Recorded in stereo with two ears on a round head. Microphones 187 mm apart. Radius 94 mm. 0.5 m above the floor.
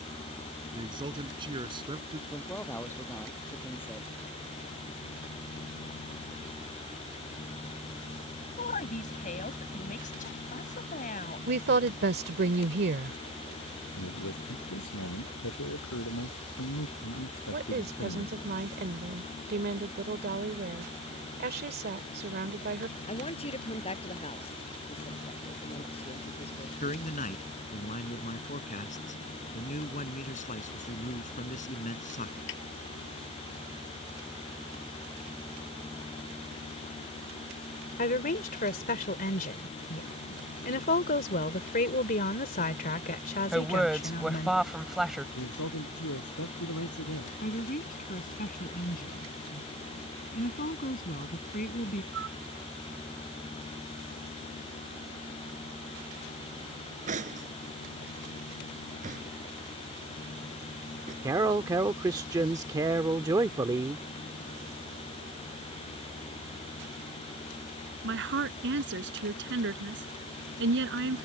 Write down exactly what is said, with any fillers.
The exultant cheers swept through. When twelve hours were gone, Tiffany said, "Who are these tales that you make such a fuss about?" We thought it best to bring you here. And it was at this moment that there occurred a most strange and unexpected What is thing. Presence of mind anyway? Demanded little Dolly Ware, as she sat surrounded by her. I want you to come back to the house, he said abruptly the moment she entered his room. During the night, in line with my forecasts, a new one-meter slice was removed from this immense socket. I've arranged for a special engine, and if all goes well, the freight will be on the sidetrack at Chazy Junction. Her words were far from flattered. The exultant cheers swept through the ranks again. I've arranged for a special engine, and if all goes well, the freight will be... Carol, carol, Christians, carol joyfully. My heart answers to your tenderness, and yet I am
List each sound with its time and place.
0.7 s a man speaking: 25° right (ahead or behind)
2.3 s a man speaking: 10° left (ahead or behind)
8.6 s a woman speaking: 40° left (ahead or behind)
11.5 s a woman speaking: 50° right (ahead or behind)
14.0 s a man speaking: 75° left (ahead or behind)
17.5 s a woman speaking: 45° right (ahead or behind)
23.1 s a woman speaking: 30° left (ahead or behind)
26.8 s a man speaking: 40° left (ahead or behind)
32.5 s a snare drum: 65° left (ahead or behind)
38.0 s a woman speaking: 45° left (ahead or behind)
43.5 s a woman speaking: centre (ahead or behind)
45.4 s a man speaking: 80° left
47.4 s a woman speaking: 40° left (ahead or behind)
52.1 s a flute: 60° right (ahead or behind)
57.1 s cutlery clinking: 40° right (ahead or behind)
61.2 s a man speaking: 15° right (ahead or behind)
68.0 s a woman speaking: 60° right (ahead or behind)